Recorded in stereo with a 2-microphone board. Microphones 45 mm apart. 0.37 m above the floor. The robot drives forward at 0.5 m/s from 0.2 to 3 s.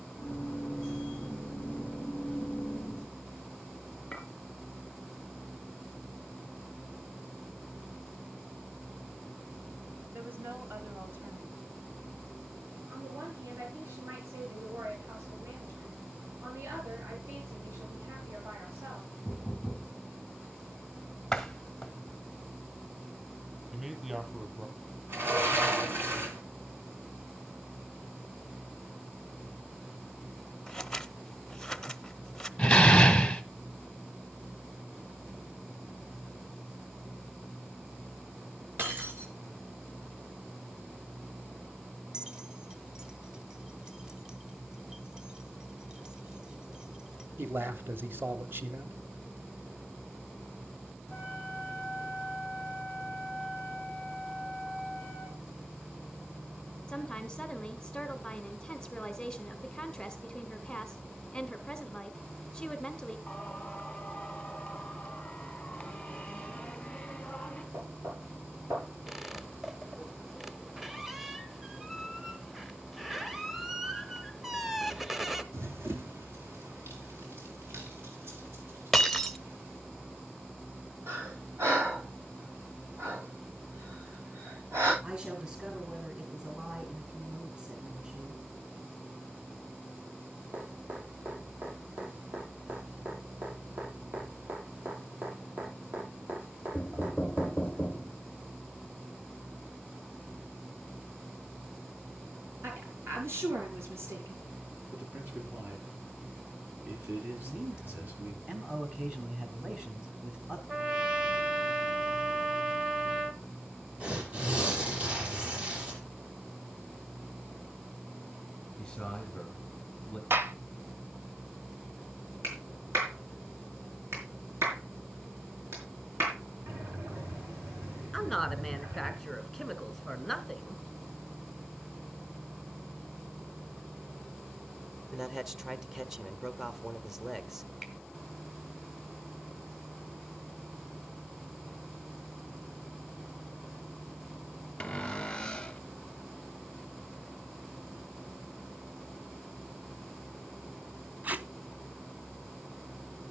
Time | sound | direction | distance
4.1 | a clink | 20° left (ahead or behind) | 4.5 m
10.1 | a woman speaking | 55° right (ahead or behind) | 2.5 m
12.9 | a woman speaking | 75° right (ahead or behind) | 5.5 m
19.2 | knocking | 15° left (ahead or behind) | 2.5 m
21.3 | a door slam | 15° left (ahead or behind) | 1.3 m
23.7 | a man speaking | 10° right (ahead or behind) | 2.5 m
25.1 | a sliding door | 65° right (ahead or behind) | 3 m
30.7 | scissors | 15° left (ahead or behind) | 0.6 m
32.6 | a door slam | 20° left (ahead or behind) | 1.1 m
38.8 | breaking glass | 65° right (ahead or behind) | 3.5 m
42.1 | keys jangling | 15° right (ahead or behind) | 1.3 m
47.4 | a man speaking | 55° right (ahead or behind) | 1.4 m
51.1 | a flute | 25° right (ahead or behind) | 6 m
56.9 | a woman speaking | 20° left (ahead or behind) | 1.7 m
63.3 | singing | 20° left (ahead or behind) | 2 m
67.7 | knocking | 80° right | 7.5 m
69.1 | a squeak | 5° right (ahead or behind) | 0.8 m
75.5 | running footsteps | 70° right (ahead or behind) | 1.2 m
78.9 | breaking glass | 5° left (ahead or behind) | 0.8 m
81.1 | breathing | 80° right | 6.5 m
85.0 | a woman speaking | 30° right (ahead or behind) | 4 m
90.5 | dripping | 45° right (ahead or behind) | 6.5 m
96.7 | knocking | 35° left (ahead or behind) | 1.1 m
102.6 | a woman speaking | 75° right (ahead or behind) | 6 m
104.9 | a man speaking | 40° right (ahead or behind) | 6.5 m
107.4 | a man speaking | 20° right (ahead or behind) | 2.5 m
110.7 | a trumpet | 25° right (ahead or behind) | 1.8 m
114.0 | tearing paper | 30° right (ahead or behind) | 5.5 m
118.8 | a man speaking | 15° left (ahead or behind) | 2.5 m
120.3 | a gunshot | 60° right (ahead or behind) | 0.8 m
122.4 | a clap | 75° right (ahead or behind) | 5.5 m
126.7 | breathing | 75° right (ahead or behind) | 3 m
128.1 | a woman speaking | 5° right (ahead or behind) | 1.3 m
135.1 | a man speaking | 5° right (ahead or behind) | 0.8 m
137.8 | a finger snap | 10° right (ahead or behind) | 2 m
144.8 | a cupboard door | 20° left (ahead or behind) | 0.8 m
151.2 | tape being pulled | 40° right (ahead or behind) | 0.5 m